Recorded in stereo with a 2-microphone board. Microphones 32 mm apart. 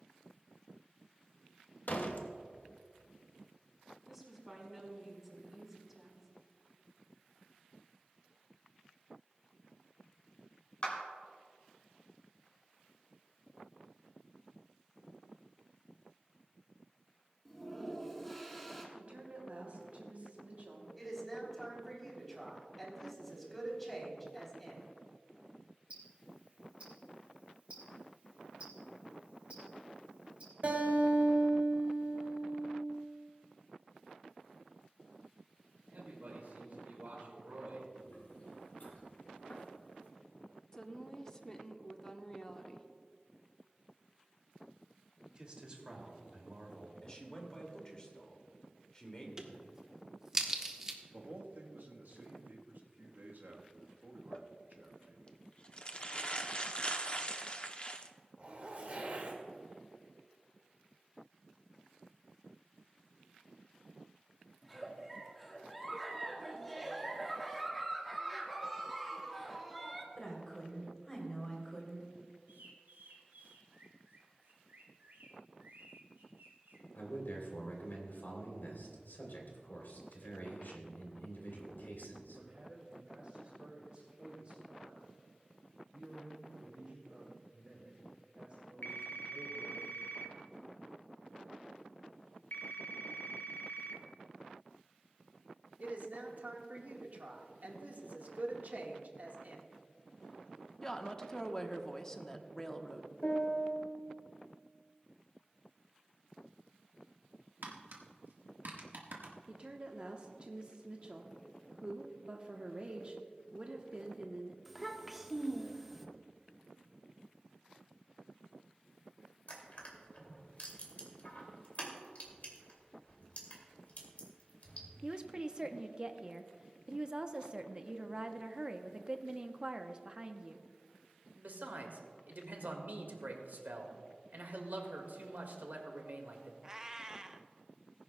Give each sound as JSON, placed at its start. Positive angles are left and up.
{"t": 1.9, "sound": "a door slam", "side_deg": 60, "distance_m": 1.1}
{"t": 4.1, "sound": "a woman speaking", "side_deg": -10, "distance_m": 4.0}
{"t": 10.8, "sound": "a clap", "side_deg": 35, "distance_m": 3.0}
{"t": 17.4, "sound": "a toilet flushing", "side_deg": 5, "distance_m": 1.8}
{"t": 18.9, "sound": "a woman speaking", "side_deg": -45, "distance_m": 3.0}
{"t": 21.0, "sound": "a woman speaking", "side_deg": 10, "distance_m": 3.0}
{"t": 25.9, "sound": "ticking", "side_deg": -45, "distance_m": 3.0}
{"t": 30.6, "sound": "a guitar", "side_deg": -55, "distance_m": 2.5}
{"t": 35.9, "sound": "a man speaking", "side_deg": -75, "distance_m": 2.5}
{"t": 38.0, "sound": "footsteps", "side_deg": 70, "distance_m": 3.5}
{"t": 40.7, "sound": "a woman speaking", "side_deg": 25, "distance_m": 0.8}
{"t": 45.2, "sound": "a man speaking", "side_deg": -30, "distance_m": 2.5}
{"t": 47.0, "sound": "a man speaking", "side_deg": 30, "distance_m": 2.0}
{"t": 49.4, "sound": "a crack", "side_deg": -15, "distance_m": 1.1}
{"t": 51.1, "sound": "a man speaking", "side_deg": -75, "distance_m": 1.2}
{"t": 54.3, "sound": "crumpling", "side_deg": 30, "distance_m": 0.6}
{"t": 58.4, "sound": "a zipper", "side_deg": -40, "distance_m": 1.8}
{"t": 64.6, "sound": "a giggle", "side_deg": 5, "distance_m": 1.5}
{"t": 70.2, "sound": "a woman speaking", "side_deg": 25, "distance_m": 3.0}
{"t": 72.5, "sound": "a bird", "side_deg": -90, "distance_m": 2.0}
{"t": 77.0, "sound": "a man speaking", "side_deg": 75, "distance_m": 3.0}
{"t": 82.3, "sound": "a man speaking", "side_deg": -35, "distance_m": 2.5}
{"t": 88.8, "sound": "a phone ringing", "side_deg": 65, "distance_m": 0.6}
{"t": 95.8, "sound": "a woman speaking", "side_deg": -55, "distance_m": 1.5}
{"t": 100.8, "sound": "a woman speaking", "side_deg": 20, "distance_m": 0.9}
{"t": 103.2, "sound": "a piano", "side_deg": 45, "distance_m": 1.4}
{"t": 107.6, "sound": "tapping", "side_deg": -80, "distance_m": 1.4}
{"t": 109.5, "sound": "a woman speaking", "side_deg": -30, "distance_m": 0.8}
{"t": 114.7, "sound": "a child speaking", "side_deg": -10, "distance_m": 1.2}
{"t": 119.5, "sound": "crushing", "side_deg": 50, "distance_m": 2.5}
{"t": 125.0, "sound": "a woman speaking", "side_deg": -25, "distance_m": 0.6}
{"t": 131.3, "sound": "a man speaking", "side_deg": -65, "distance_m": 1.6}
{"t": 136.6, "sound": "a cat meowing", "side_deg": -25, "distance_m": 0.5}